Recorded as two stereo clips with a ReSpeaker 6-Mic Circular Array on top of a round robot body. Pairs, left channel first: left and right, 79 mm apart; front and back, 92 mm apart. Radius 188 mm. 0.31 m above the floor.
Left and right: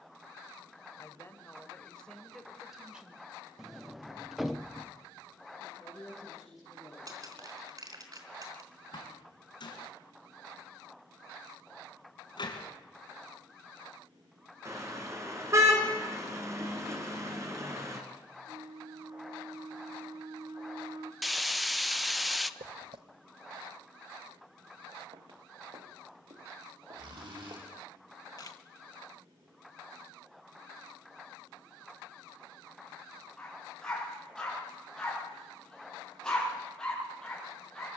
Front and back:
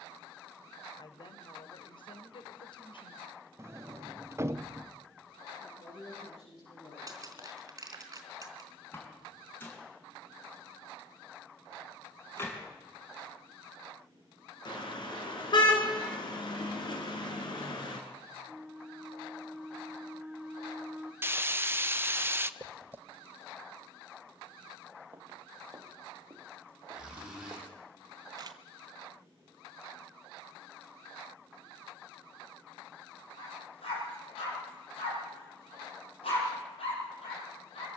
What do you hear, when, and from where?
1.0 s a woman speaking: 35° left, 2.5 m; by 3.3 s 20° right, 3 m
3.6 s a sliding door: 175° right, 1.0 m
5.6 s a woman speaking: straight ahead, 10 m
7.1 s crushing: 130° right, 3.5 m
8.9 s a door slam: 65° left, 3.5 m
14.7 s a car horn: 40° right, 3.5 m
18.5 s a flute: 105° right, 0.8 m
21.2 s frying: straight behind, 1.1 m
22.6 s footsteps: 110° right, 0.6 m; by 27.8 s 115° right, 3.5 m
26.9 s a zipper: 100° right, 6.5 m
28.4 s a camera shutter: 130° left, 0.9 m
33.4 s a dog barking: 5° left, 8 m